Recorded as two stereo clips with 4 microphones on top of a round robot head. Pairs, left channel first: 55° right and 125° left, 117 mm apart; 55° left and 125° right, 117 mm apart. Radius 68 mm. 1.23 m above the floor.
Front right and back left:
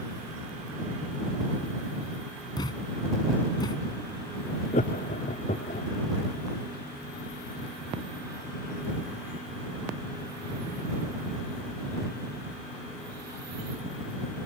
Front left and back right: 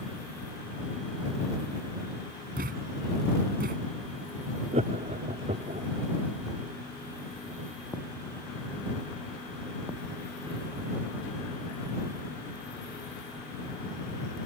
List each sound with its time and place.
2.6 s a thud: 115° right
4.7 s laughter: 90° right